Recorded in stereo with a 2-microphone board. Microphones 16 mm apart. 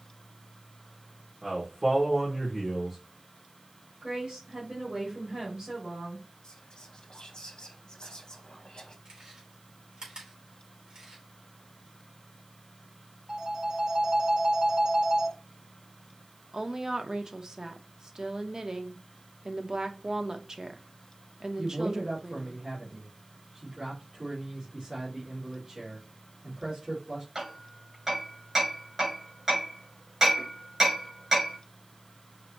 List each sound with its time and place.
1.4 s a man speaking: 20° right (ahead or behind), 1.8 m
4.0 s a woman speaking: 60° right (ahead or behind), 3 m
6.4 s whispering: 65° left (ahead or behind), 1.0 m
9.1 s chewing: 55° right (ahead or behind), 3 m
13.3 s a phone ringing: 65° right (ahead or behind), 1.9 m
16.5 s a woman speaking: 45° right (ahead or behind), 0.8 m
21.6 s a man speaking: 45° right (ahead or behind), 2.5 m
27.4 s hammering: 25° right (ahead or behind), 3 m